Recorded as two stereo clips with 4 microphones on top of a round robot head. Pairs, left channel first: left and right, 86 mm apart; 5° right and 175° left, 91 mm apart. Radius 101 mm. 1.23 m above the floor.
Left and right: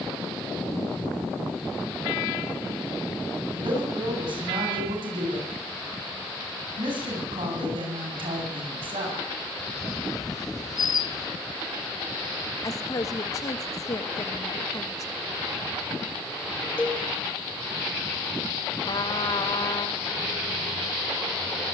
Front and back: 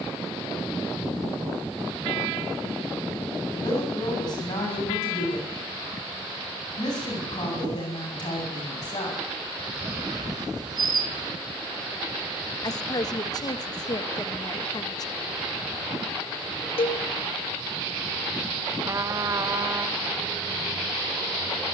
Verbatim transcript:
Little girl was not able to do it. Mister would probably been untidy himself. I suppose you have chances here of getting another coat. Ah.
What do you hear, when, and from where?
3.5 s a woman speaking: 60° right, 9 m
9.7 s a squeak: 130° left, 3 m
12.6 s a woman speaking: 35° left, 2.5 m
16.8 s a cowbell: 10° left, 1.9 m
18.9 s a trumpet: 125° left, 0.8 m